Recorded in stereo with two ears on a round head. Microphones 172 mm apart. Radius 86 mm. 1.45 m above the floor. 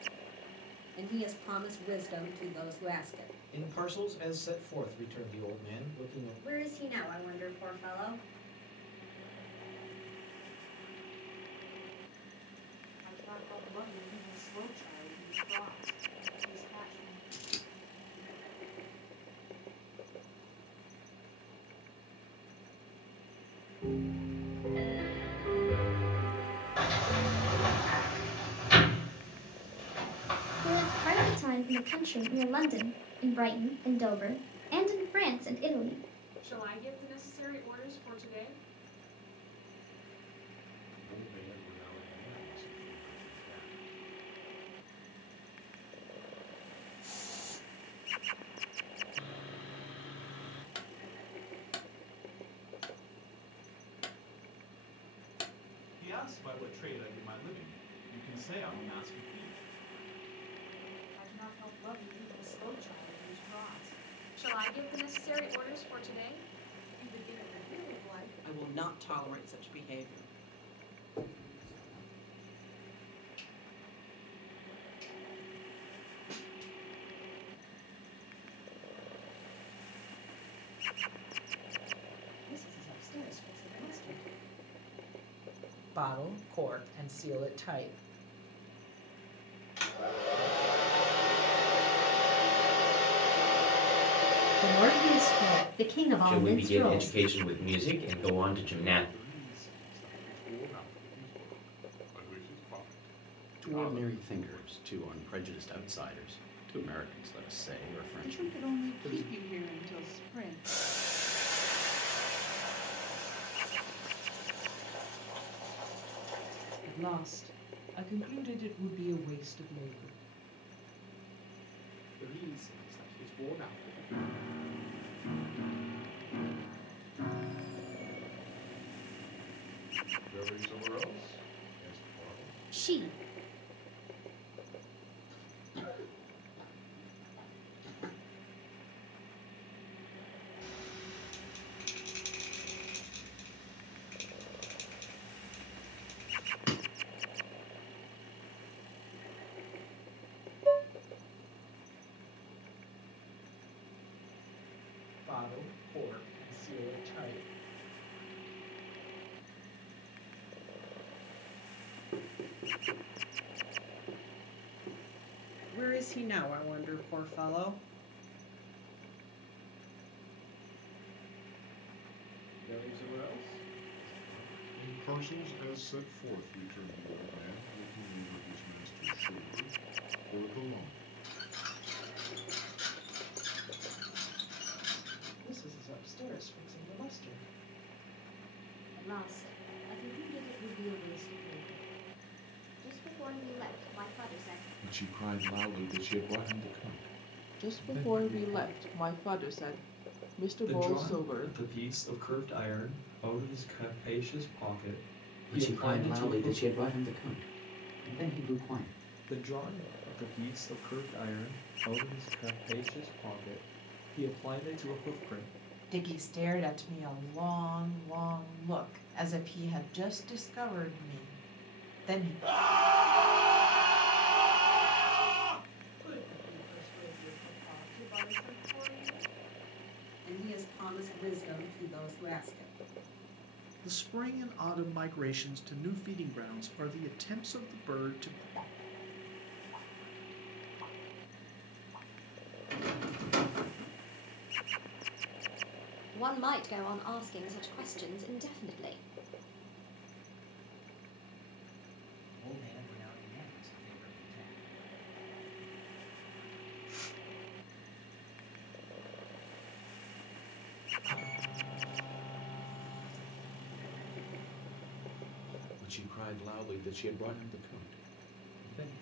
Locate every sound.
1.0 s a woman speaking: 25° right (ahead or behind), 0.8 m
3.5 s a man speaking: 40° left (ahead or behind), 1.8 m
6.4 s a woman speaking: 20° left (ahead or behind), 2.5 m
13.0 s a woman speaking: 35° left (ahead or behind), 2.5 m
17.3 s scissors: 30° left (ahead or behind), 0.7 m
23.8 s a piano: 20° right (ahead or behind), 1.2 m
26.8 s a sliding door: 5° left (ahead or behind), 1.8 m
30.6 s a woman speaking: 10° right (ahead or behind), 1.0 m
36.4 s a woman speaking: 45° left (ahead or behind), 1.7 m
41.0 s a man speaking: 15° left (ahead or behind), 2 m
47.0 s a hiss: 10° left (ahead or behind), 1.7 m
49.2 s sawing: 70° left (ahead or behind), 0.6 m
50.8 s a clunk: 25° left (ahead or behind), 0.6 m
56.0 s a man speaking: 30° left (ahead or behind), 3 m
61.2 s a woman speaking: 30° left (ahead or behind), 2.5 m
64.4 s a woman speaking: 80° left, 0.9 m
66.9 s a woman speaking: 15° left (ahead or behind), 2.0 m
68.4 s a woman speaking: 35° left (ahead or behind), 0.8 m
71.2 s a finger snap: 25° left (ahead or behind), 2.0 m
76.3 s a snare drum: 35° right (ahead or behind), 0.7 m
82.5 s a woman speaking: 15° left (ahead or behind), 2 m
86.0 s a woman speaking: 15° right (ahead or behind), 1.0 m
89.8 s a hair dryer: 35° left (ahead or behind), 1.4 m
94.6 s a woman speaking: 55° left (ahead or behind), 1.4 m
96.2 s a man speaking: 10° left (ahead or behind), 1.5 m
99.1 s a man speaking: 15° left (ahead or behind), 0.8 m
103.6 s a man speaking: 5° right (ahead or behind), 0.9 m
108.2 s a woman speaking: centre (ahead or behind), 0.8 m
110.6 s boiling: 10° left (ahead or behind), 1.8 m
116.9 s a woman speaking: 35° right (ahead or behind), 0.9 m
122.2 s a man speaking: 25° left (ahead or behind), 2 m
124.1 s a piano: 40° left (ahead or behind), 2.5 m
130.2 s a man speaking: centre (ahead or behind), 1.4 m
132.7 s a woman speaking: 70° right (ahead or behind), 0.5 m
135.3 s running footsteps: 35° left (ahead or behind), 2.5 m; by 138.2 s 15° left (ahead or behind), 1.5 m
140.6 s a bell: 10° left (ahead or behind), 1.7 m
146.7 s breaking glass: 10° left (ahead or behind), 2 m
150.7 s dishes clattering: centre (ahead or behind), 1.8 m
155.3 s a woman speaking: 35° left (ahead or behind), 2.5 m
162.1 s knocking: 45° right (ahead or behind), 0.9 m
165.7 s a woman speaking: 35° left (ahead or behind), 0.5 m
172.6 s a man speaking: 40° left (ahead or behind), 0.7 m
174.8 s a man speaking: 80° left, 0.7 m
181.2 s a squeak: 65° left (ahead or behind), 0.8 m
185.4 s a woman speaking: 25° left (ahead or behind), 2 m
188.9 s a woman speaking: 5° left (ahead or behind), 2 m
192.8 s a woman speaking: 5° right (ahead or behind), 0.8 m
194.8 s a man speaking: 30° right (ahead or behind), 0.9 m
197.6 s a woman speaking: 20° left (ahead or behind), 0.5 m
200.7 s a man speaking: 35° left (ahead or behind), 2.0 m
205.5 s a man speaking: 20° left (ahead or behind), 1.7 m
209.3 s a man speaking: 15° left (ahead or behind), 0.5 m
215.9 s a woman speaking: 5° right (ahead or behind), 1.4 m
222.4 s a scream: 25° right (ahead or behind), 0.5 m
226.0 s a woman speaking: 15° left (ahead or behind), 3 m
230.2 s a woman speaking: 25° left (ahead or behind), 3 m
233.8 s a man speaking: 60° right (ahead or behind), 0.6 m
238.6 s a pop: 40° left (ahead or behind), 2.5 m
242.7 s a rattle: 45° right (ahead or behind), 1.0 m
246.2 s a woman speaking: 25° left (ahead or behind), 0.7 m
252.3 s a man speaking: 20° left (ahead or behind), 3 m
256.9 s tearing paper: centre (ahead or behind), 1.9 m
261.1 s a microwave: 20° left (ahead or behind), 0.8 m
265.8 s a man speaking: 35° left (ahead or behind), 0.8 m